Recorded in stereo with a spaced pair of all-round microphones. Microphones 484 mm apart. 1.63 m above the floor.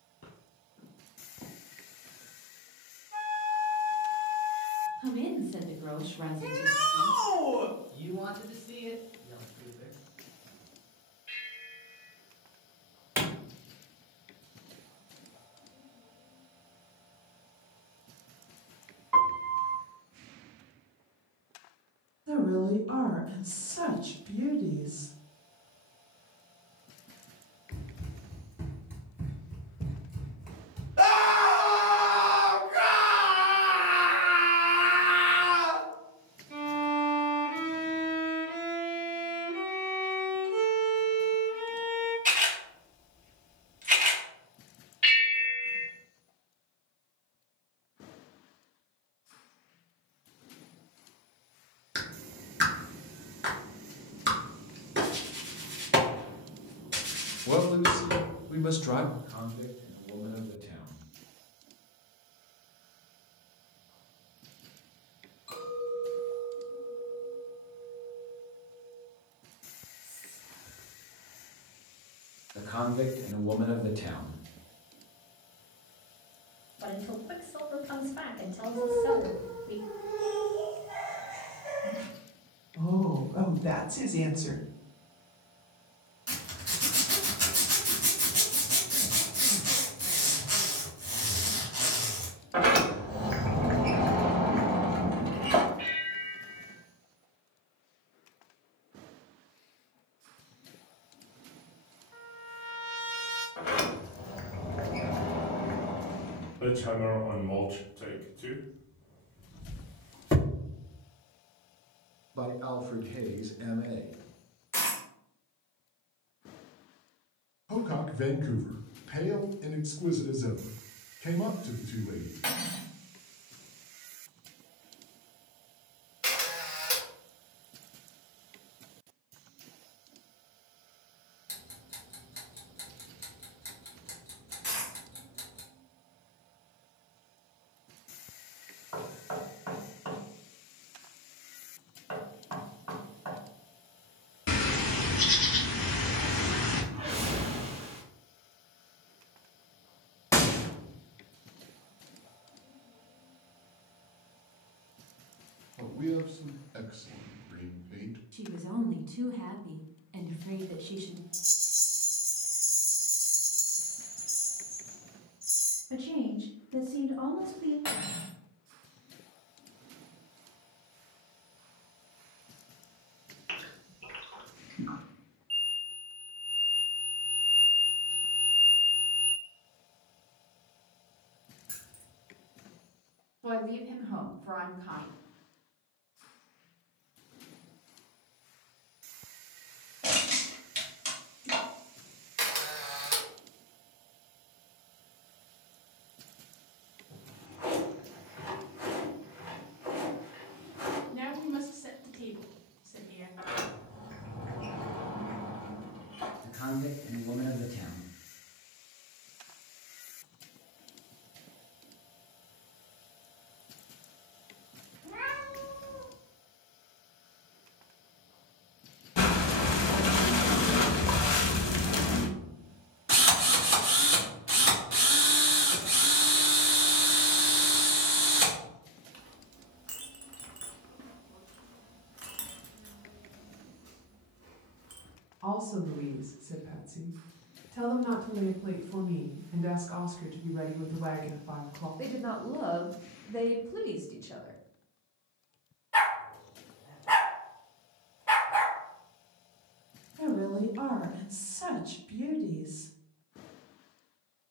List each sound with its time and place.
0.2 s footsteps: 30° left (ahead or behind), 1.9 m; by 1.5 s 25° right (ahead or behind), 1.7 m
3.1 s a flute: 15° right (ahead or behind), 0.7 m
5.0 s a woman speaking: 10° right (ahead or behind), 1.0 m
6.4 s a shout: 30° right (ahead or behind), 1.2 m
7.9 s a man speaking: 65° right (ahead or behind), 1.0 m
11.3 s a bell: 40° left (ahead or behind), 1.1 m
13.2 s a clap: 5° right (ahead or behind), 0.7 m
19.1 s a piano: 40° right (ahead or behind), 1.0 m
22.3 s a woman speaking: 30° right (ahead or behind), 1.1 m
27.7 s running footsteps: 10° right (ahead or behind), 1.7 m; by 30.9 s centre (ahead or behind), 2 m
31.0 s a scream: 40° right (ahead or behind), 1.4 m
36.5 s a violin: 15° right (ahead or behind), 1.1 m
42.2 s a camera shutter: 15° right (ahead or behind), 0.7 m
45.0 s a bell: centre (ahead or behind), 1.3 m
52.0 s a clap: 25° right (ahead or behind), 0.8 m
57.5 s a man speaking: 75° left (ahead or behind), 0.7 m
59.1 s a man speaking: 55° right (ahead or behind), 0.7 m
65.5 s a clink: 50° left (ahead or behind), 1.0 m
70.0 s whispering: 10° right (ahead or behind), 1.3 m
72.5 s a man speaking: 35° right (ahead or behind), 1.2 m
76.8 s a woman speaking: 60° left (ahead or behind), 0.8 m
78.8 s laughter: 70° right (ahead or behind), 1.1 m
82.8 s a woman speaking: 10° left (ahead or behind), 1.0 m
86.3 s a zipper: 30° right (ahead or behind), 0.9 m
92.5 s a sliding door: 65° right (ahead or behind), 0.8 m
95.8 s a bell: 40° right (ahead or behind), 1.3 m
102.1 s a trumpet: 60° right (ahead or behind), 0.9 m
103.6 s a sliding door: 75° left (ahead or behind), 0.7 m
106.6 s hammering: 5° left (ahead or behind), 1.5 m
112.3 s a man speaking: 35° right (ahead or behind), 0.6 m
114.7 s a dropped coin: 5° left (ahead or behind), 1.0 m
117.7 s a man speaking: 65° left (ahead or behind), 0.8 m
122.4 s cutlery clinking: 20° right (ahead or behind), 1.6 m
126.2 s a camera shutter: centre (ahead or behind), 1.3 m
131.5 s ticking: 5° left (ahead or behind), 1.0 m
134.6 s a dropped coin: 20° left (ahead or behind), 1.3 m
138.9 s knocking: 35° right (ahead or behind), 1.0 m
144.5 s a bird: 45° left (ahead or behind), 0.6 m
146.9 s a whoosh: 15° right (ahead or behind), 0.6 m
150.3 s a gunshot: 5° left (ahead or behind), 0.6 m
155.8 s a man speaking: 75° right (ahead or behind), 0.9 m
158.3 s a woman speaking: 40° right (ahead or behind), 0.6 m
161.3 s a rattle: 25° right (ahead or behind), 1.3 m
165.9 s a woman speaking: 40° right (ahead or behind), 0.8 m
167.8 s cutlery clinking: 45° left (ahead or behind), 1.1 m
173.5 s a gasp: 15° right (ahead or behind), 1.2 m
175.5 s an explosion: 30° right (ahead or behind), 0.5 m
181.7 s keys jangling: 20° right (ahead or behind), 0.9 m
183.4 s a woman speaking: 60° right (ahead or behind), 0.9 m
190.0 s crushing: 15° right (ahead or behind), 1.5 m
192.4 s a camera shutter: 50° right (ahead or behind), 0.9 m
197.1 s a drawer: 5° right (ahead or behind), 1.9 m
201.1 s a woman speaking: 40° right (ahead or behind), 0.9 m
203.4 s a sliding door: 25° right (ahead or behind), 1.8 m
206.4 s a man speaking: 35° right (ahead or behind), 1.6 m
215.0 s a cat meowing: 15° right (ahead or behind), 1.3 m
219.2 s breathing: 60° left (ahead or behind), 0.5 m
223.1 s a drill: 25° right (ahead or behind), 1.4 m
229.1 s a clink: 30° right (ahead or behind), 0.5 m
235.4 s a woman speaking: 50° right (ahead or behind), 1.8 m
242.0 s a woman speaking: 5° left (ahead or behind), 0.6 m
245.9 s a dog barking: 5° left (ahead or behind), 1.4 m
250.2 s a woman speaking: 55° right (ahead or behind), 0.8 m